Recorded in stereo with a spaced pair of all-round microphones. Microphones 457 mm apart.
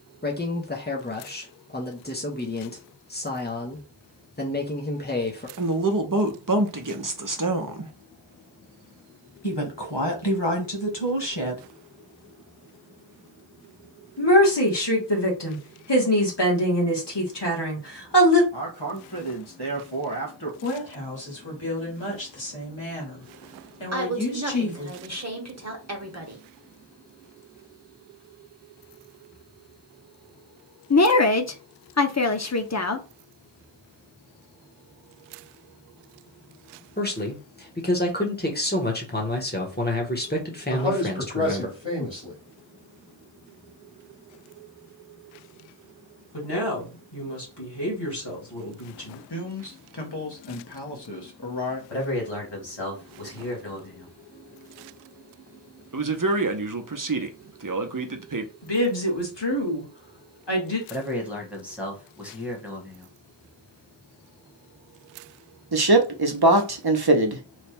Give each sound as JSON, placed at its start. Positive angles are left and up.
{"t": 0.2, "sound": "a man speaking", "side_deg": 20, "distance_m": 0.7}
{"t": 5.6, "sound": "a woman speaking", "side_deg": -45, "distance_m": 0.7}
{"t": 9.4, "sound": "a woman speaking", "side_deg": 65, "distance_m": 1.4}
{"t": 14.2, "sound": "a woman speaking", "side_deg": 60, "distance_m": 1.3}
{"t": 18.5, "sound": "a man speaking", "side_deg": 55, "distance_m": 1.4}
{"t": 20.6, "sound": "a woman speaking", "side_deg": 70, "distance_m": 1.7}
{"t": 23.9, "sound": "a woman speaking", "side_deg": -35, "distance_m": 1.0}
{"t": 30.9, "sound": "a woman speaking", "side_deg": 35, "distance_m": 0.6}
{"t": 37.0, "sound": "a man speaking", "side_deg": 20, "distance_m": 1.0}
{"t": 40.7, "sound": "a man speaking", "side_deg": 70, "distance_m": 1.8}
{"t": 46.3, "sound": "a woman speaking", "side_deg": 60, "distance_m": 2.0}
{"t": 49.3, "sound": "a man speaking", "side_deg": 60, "distance_m": 1.1}
{"t": 51.9, "sound": "a man speaking", "side_deg": 75, "distance_m": 1.9}
{"t": 55.9, "sound": "a man speaking", "side_deg": -45, "distance_m": 0.6}
{"t": 58.6, "sound": "a woman speaking", "side_deg": 65, "distance_m": 1.3}
{"t": 60.9, "sound": "a man speaking", "side_deg": -5, "distance_m": 1.1}
{"t": 65.7, "sound": "a man speaking", "side_deg": -55, "distance_m": 0.7}